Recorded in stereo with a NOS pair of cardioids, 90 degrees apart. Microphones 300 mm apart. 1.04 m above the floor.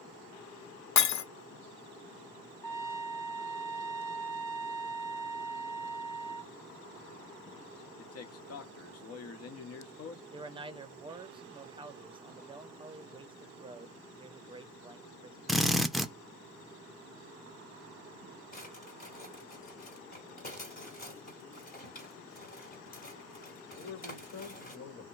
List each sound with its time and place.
1.0 s breaking glass: 65° left, 0.7 m
2.6 s a trumpet: 10° left, 1.7 m
8.0 s a man speaking: 55° left, 1.1 m
10.3 s a man speaking: 15° right, 0.7 m
15.5 s a drill: straight ahead, 0.7 m
18.5 s a drawer: 30° left, 2 m
23.8 s a man speaking: 55° left, 1.3 m